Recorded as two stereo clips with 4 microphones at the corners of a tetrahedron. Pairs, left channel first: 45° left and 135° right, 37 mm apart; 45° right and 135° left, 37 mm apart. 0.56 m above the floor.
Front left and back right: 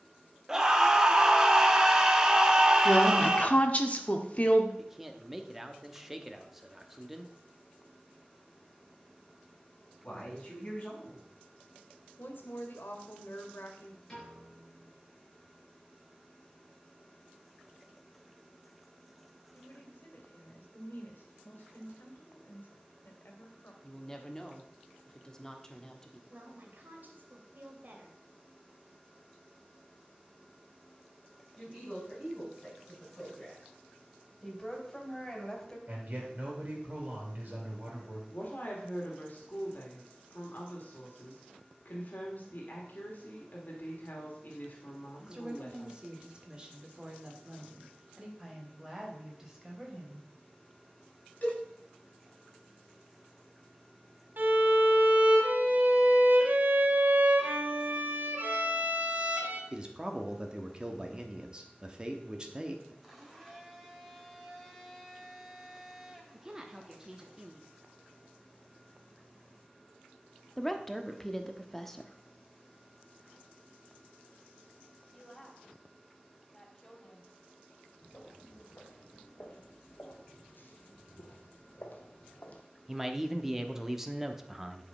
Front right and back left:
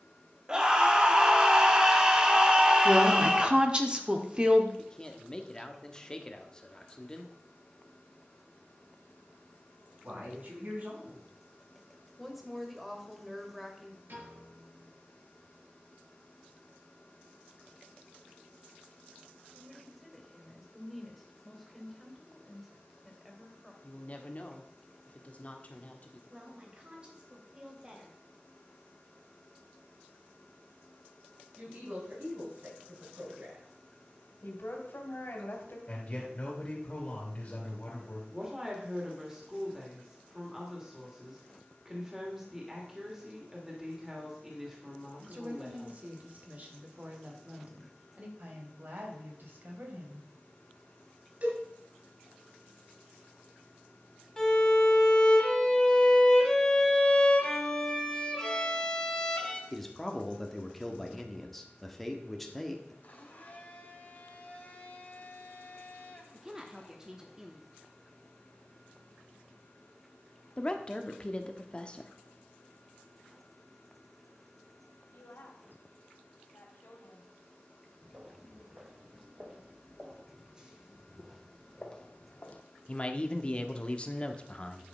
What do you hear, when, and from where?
0.5 s a scream: 175° left, 1.0 m
2.9 s a woman speaking: 85° left, 1.3 m
4.8 s a man speaking: 65° right, 0.9 m
10.0 s a man speaking: 110° left, 5 m
12.2 s a woman speaking: 50° left, 1.7 m
14.1 s a piano: 120° left, 5 m
19.5 s a woman speaking: 45° left, 2 m
23.8 s a woman speaking: 25° right, 1.4 m
26.3 s a woman speaking: 165° right, 2.5 m
31.6 s a woman speaking: 125° left, 5 m
34.4 s a woman speaking: 25° right, 2.5 m
35.9 s a man speaking: 95° right, 3.5 m
38.3 s a woman speaking: 60° left, 2 m
45.2 s a woman speaking: 170° left, 2.0 m
48.4 s a woman speaking: 150° left, 3 m
51.4 s a cowbell: 90° left, 4.5 m
54.4 s a violin: 115° right, 1.5 m
59.7 s a man speaking: 120° right, 1.2 m
63.0 s a blender: 50° right, 1.8 m
66.3 s a woman speaking: straight behind, 0.9 m
70.6 s a woman speaking: 30° right, 1.0 m
75.1 s a woman speaking: 30° right, 2.5 m
78.0 s footsteps: 95° left, 3 m; by 82.6 s straight ahead, 1.3 m
82.9 s a man speaking: 65° right, 0.9 m